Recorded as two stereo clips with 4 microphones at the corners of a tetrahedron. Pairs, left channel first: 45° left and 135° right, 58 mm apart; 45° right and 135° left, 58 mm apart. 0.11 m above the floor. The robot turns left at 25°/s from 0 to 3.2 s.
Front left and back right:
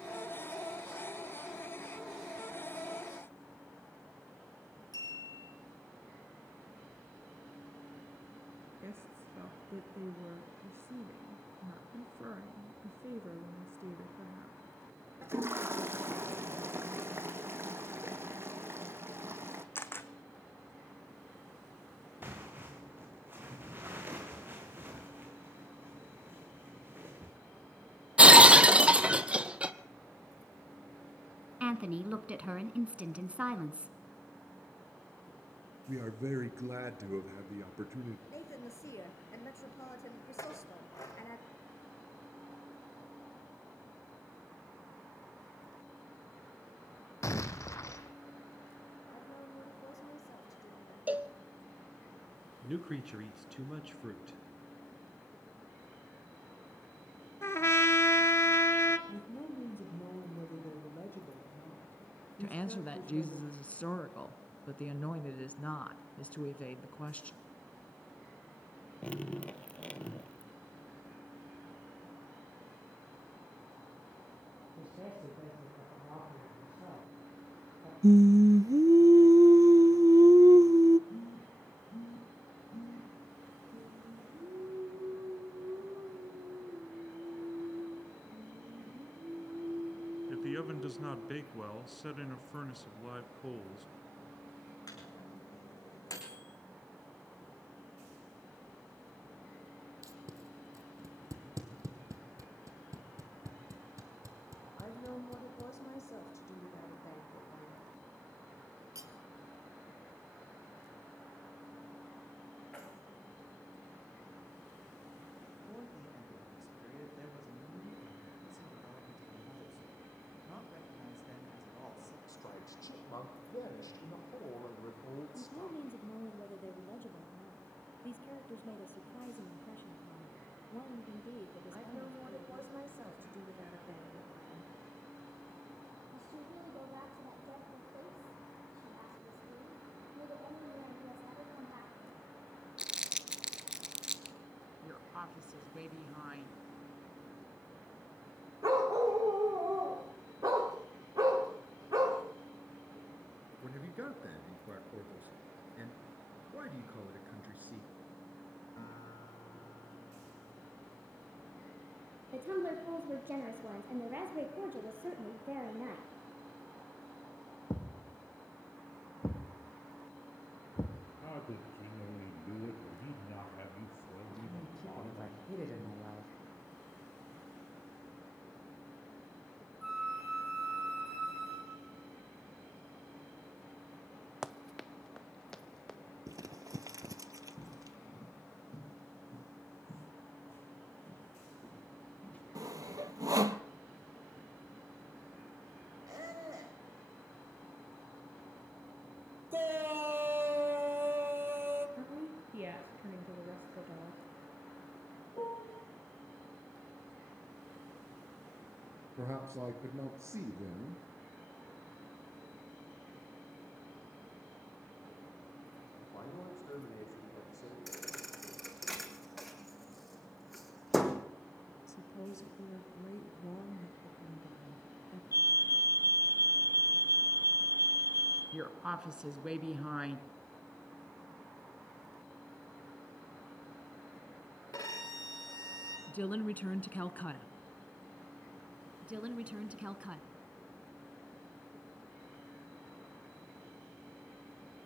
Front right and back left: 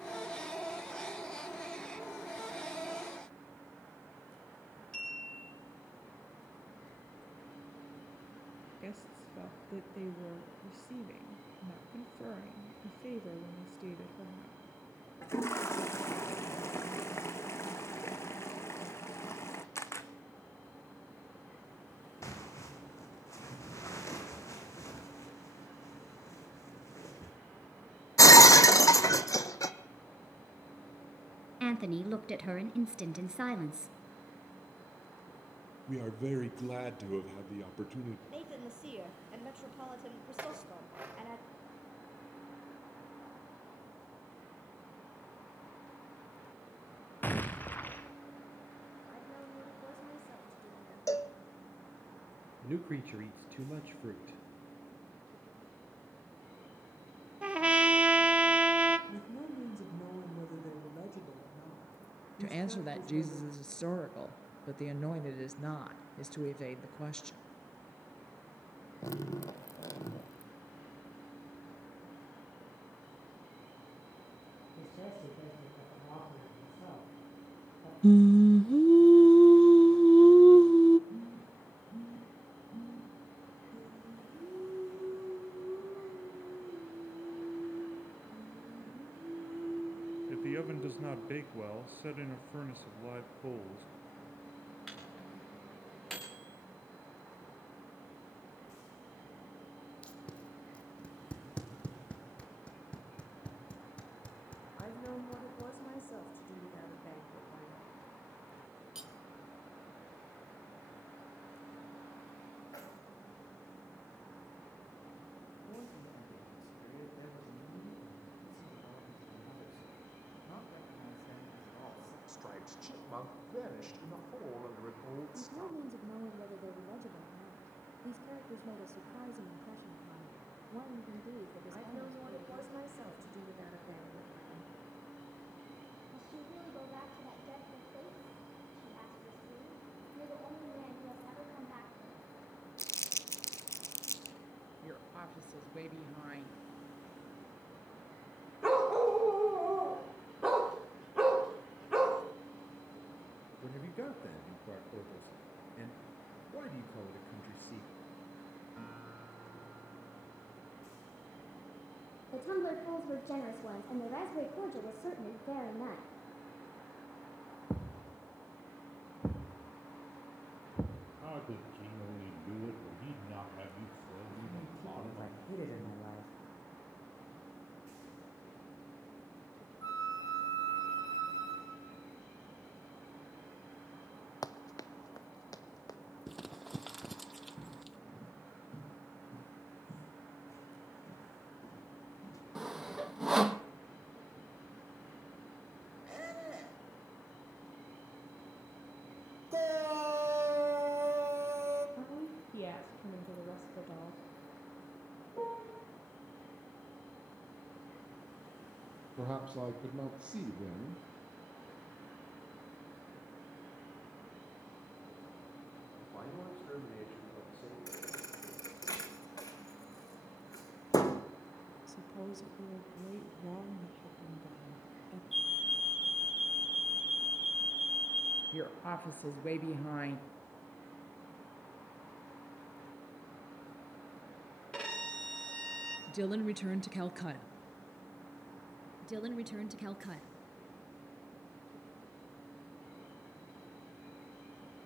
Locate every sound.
4.9 s a clink: 35° left, 9 m
8.8 s a woman speaking: 140° right, 1.3 m
15.2 s a toilet flushing: 85° right, 1.4 m
19.8 s a camera shutter: 5° right, 1.3 m
22.2 s tearing paper: 80° right, 5 m
28.2 s breaking glass: 65° right, 1.0 m
31.6 s a woman speaking: 165° right, 1.2 m
35.9 s a man speaking: 135° right, 1.8 m
38.3 s a woman speaking: 60° left, 2 m
40.4 s a clink: 70° left, 5 m
47.2 s an explosion: 10° left, 1.2 m
49.1 s a woman speaking: 30° left, 5.5 m
51.1 s a cowbell: 70° right, 0.9 m
52.6 s a man speaking: 150° left, 1.4 m
57.4 s a trumpet: 70° left, 1.4 m
59.1 s a woman speaking: 5° right, 5 m
62.4 s a woman speaking: 20° left, 1.2 m
69.0 s dripping: 25° right, 1.1 m
74.8 s a man speaking: 65° right, 7.5 m
78.0 s singing: 120° right, 0.6 m
81.1 s a phone buzzing: 25° left, 6.5 m
83.7 s singing: 140° right, 6 m
90.3 s a man speaking: 135° left, 1.7 m
94.9 s a microwave: 40° left, 7 m
100.0 s tape being pulled: 115° right, 2.5 m
104.8 s a woman speaking: 10° left, 5 m
109.0 s cutlery clinking: 145° right, 2 m
112.7 s keys jangling: 35° right, 8 m
115.7 s a man speaking: 50° right, 7 m
122.3 s a man speaking: 55° left, 4.5 m
125.3 s a woman speaking: 100° left, 3 m
131.7 s a woman speaking: 170° left, 7 m
136.1 s a woman speaking: 150° right, 4.5 m
142.8 s crumpling: 60° right, 1.4 m
144.8 s a woman speaking: 175° left, 1.5 m
148.6 s a dog barking: 145° right, 6.5 m
153.6 s a man speaking: 85° right, 2.5 m
158.8 s a guitar: 35° left, 8.5 m
162.3 s a woman speaking: 80° right, 3 m
167.7 s a thud: 20° left, 2.5 m
171.2 s a man speaking: 75° left, 2.5 m
174.3 s a man speaking: 35° right, 5.5 m
179.8 s a flute: 50° right, 7 m
184.4 s running footsteps: 55° right, 0.6 m; by 186.0 s 35° right, 2 m
186.3 s crumpling: 135° right, 0.9 m
187.6 s footsteps: 40° left, 5 m; by 193.5 s 30° right, 8 m
192.6 s sawing: 145° right, 1.1 m
196.1 s a squeak: 150° right, 7.5 m
199.5 s a shout: 175° left, 4 m
202.0 s a woman speaking: 85° right, 2.5 m
205.3 s a piano: 20° left, 3 m
209.2 s a man speaking: 160° right, 2.5 m
216.0 s a man speaking: 20° left, 8 m
217.9 s a thud: 45° right, 2.5 m
221.9 s a woman speaking: 45° left, 2.0 m
225.3 s a fire alarm: 40° left, 6 m
228.5 s a woman speaking: 70° right, 1.5 m
234.7 s a violin: 30° left, 8 m
236.1 s a woman speaking: 40° left, 1.1 m
239.0 s a woman speaking: 160° right, 1.2 m